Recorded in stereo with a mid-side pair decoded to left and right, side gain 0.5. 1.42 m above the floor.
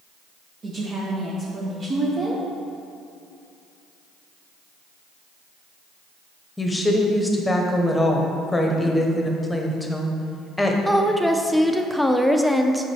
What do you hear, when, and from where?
0.6 s a woman speaking: 40° right, 1.0 m
6.6 s a woman speaking: 10° left, 1.1 m
10.8 s a woman speaking: straight ahead, 0.7 m